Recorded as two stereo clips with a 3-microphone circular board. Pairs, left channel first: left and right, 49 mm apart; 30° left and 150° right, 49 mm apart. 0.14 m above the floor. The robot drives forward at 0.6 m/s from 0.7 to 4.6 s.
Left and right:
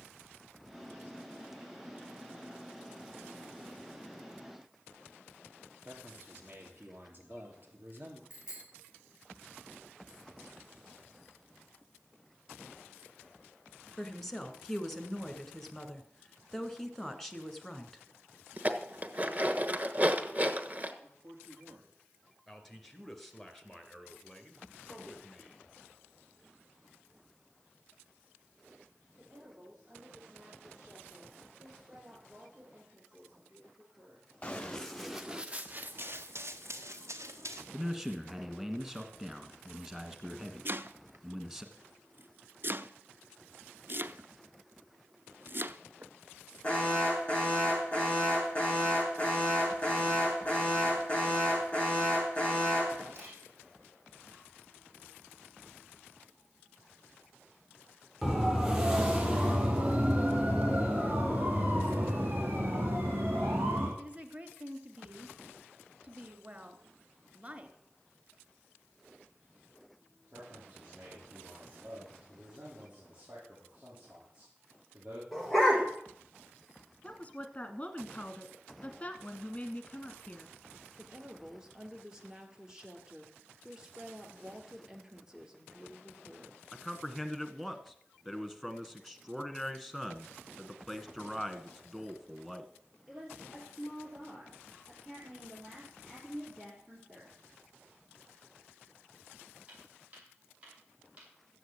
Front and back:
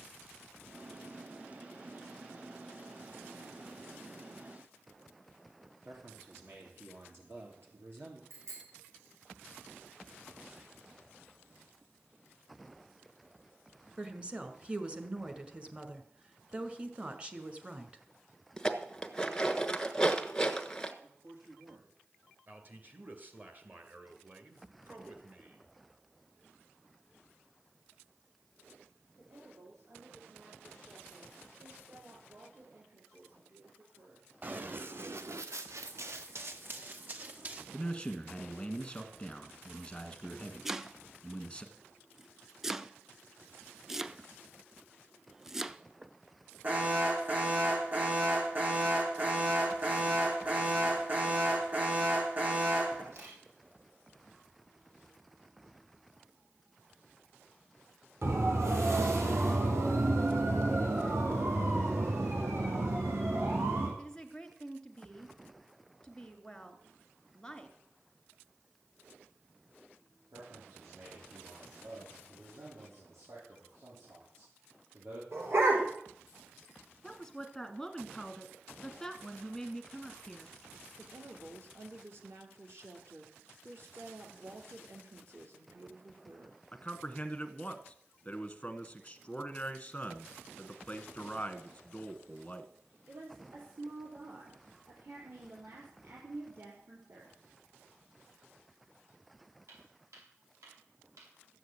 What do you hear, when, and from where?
5.8 s a man speaking: 135° right, 3 m
8.3 s a bicycle bell: 160° right, 6 m
14.0 s a woman speaking: 170° left, 1.7 m
18.6 s dishes clattering: 45° right, 1.1 m
21.0 s a man speaking: 125° right, 5.5 m
22.5 s a man speaking: 175° left, 2.5 m
29.2 s a woman speaking: 155° right, 9 m
34.4 s running footsteps: 155° left, 1.6 m; by 37.6 s 95° right, 2.5 m
37.7 s a man speaking: 20° right, 1.6 m
40.6 s chopping: 70° right, 0.5 m
46.6 s an alarm: 155° left, 5 m
53.1 s a camera shutter: 130° right, 5.5 m
58.2 s a siren: 175° right, 3.5 m; by 63.9 s 130° right, 6.5 m
64.0 s a woman speaking: 45° right, 1.6 m
70.3 s a man speaking: 150° right, 7.5 m
75.3 s a dog barking: straight behind, 6.5 m
77.0 s a woman speaking: 115° left, 1.2 m
81.0 s a woman speaking: 165° right, 2.5 m
86.7 s a man speaking: 5° right, 1.3 m
93.1 s a woman speaking: 175° right, 4 m
99.7 s footsteps: 150° right, 8 m; by 101.3 s 155° right, 7 m